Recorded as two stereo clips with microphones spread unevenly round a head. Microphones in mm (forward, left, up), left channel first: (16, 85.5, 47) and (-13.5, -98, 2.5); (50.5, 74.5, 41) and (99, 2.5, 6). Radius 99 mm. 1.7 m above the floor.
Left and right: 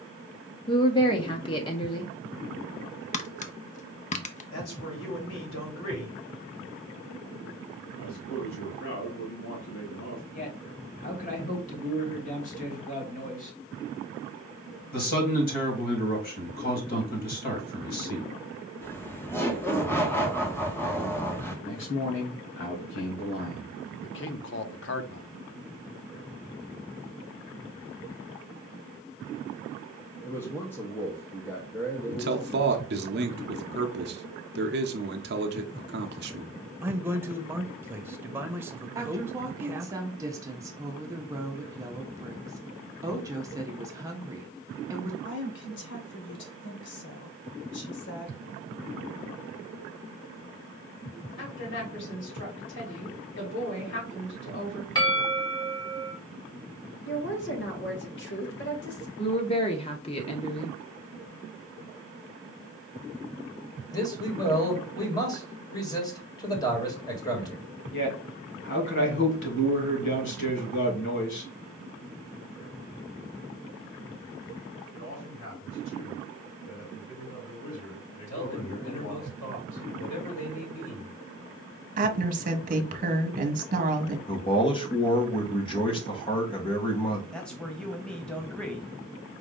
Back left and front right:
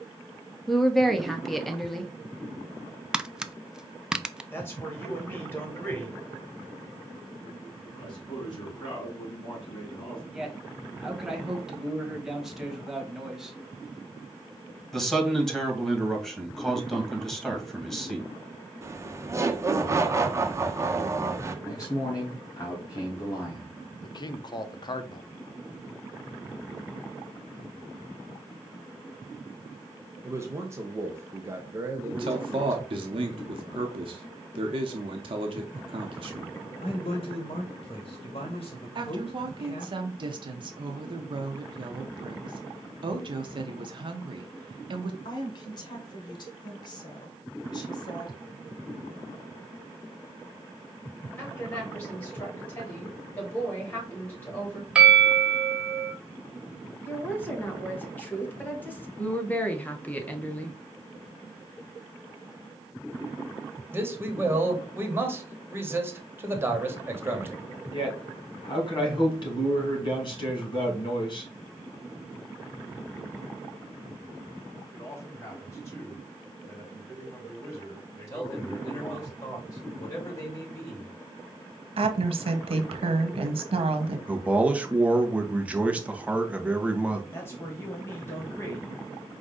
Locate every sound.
0.7 s a woman speaking: 70° left, 0.7 m
3.1 s tapping: 25° left, 0.5 m
4.5 s a man speaking: 60° left, 2.5 m
8.0 s a man speaking: 100° left, 3 m
10.3 s a man speaking: 35° left, 1.8 m
14.9 s a man speaking: 40° left, 1.9 m
18.8 s laughter: 5° left, 1.2 m
21.6 s a man speaking: 90° left, 1.3 m
24.0 s a man speaking: 100° left, 0.6 m
30.2 s a man speaking: 15° left, 0.9 m
32.1 s a man speaking: 90° right, 0.7 m
36.8 s a man speaking: 175° right, 0.5 m
39.0 s a woman speaking: 20° right, 0.8 m
45.2 s a woman speaking: 105° left, 1.4 m
51.4 s a woman speaking: 70° left, 3 m
55.0 s a bell: 45° left, 1.6 m
57.0 s a woman speaking: 65° left, 1.5 m
59.2 s a woman speaking: 95° left, 0.7 m
63.9 s a man speaking: 10° left, 1.5 m
67.9 s a man speaking: 105° left, 2 m
74.9 s a man speaking: 70° left, 3.5 m
78.3 s a man speaking: 75° left, 3.5 m
82.0 s a woman speaking: 50° right, 1.0 m
84.3 s a man speaking: 30° left, 1.1 m
87.3 s a man speaking: 150° left, 0.8 m